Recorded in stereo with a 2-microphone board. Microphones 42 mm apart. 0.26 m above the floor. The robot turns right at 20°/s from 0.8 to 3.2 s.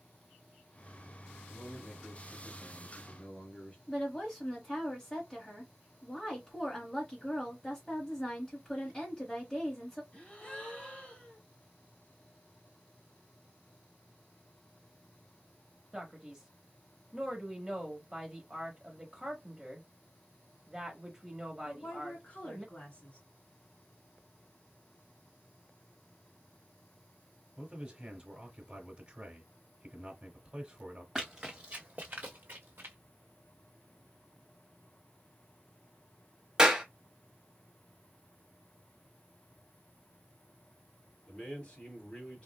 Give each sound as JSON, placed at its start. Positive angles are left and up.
{"t": 1.5, "sound": "a man speaking", "azimuth_deg": 100, "distance_m": 1.3}
{"t": 3.9, "sound": "a woman speaking", "side_deg": 20, "distance_m": 1.2}
{"t": 10.1, "sound": "a gasp", "side_deg": 30, "distance_m": 1.1}
{"t": 15.9, "sound": "a man speaking", "side_deg": -15, "distance_m": 0.9}
{"t": 21.6, "sound": "a woman speaking", "side_deg": 30, "distance_m": 2.5}
{"t": 27.6, "sound": "a man speaking", "side_deg": -35, "distance_m": 1.1}
{"t": 31.1, "sound": "running footsteps", "side_deg": -10, "distance_m": 1.1}
{"t": 36.6, "sound": "a clap", "side_deg": -20, "distance_m": 1.0}
{"t": 41.3, "sound": "a man speaking", "side_deg": 25, "distance_m": 1.8}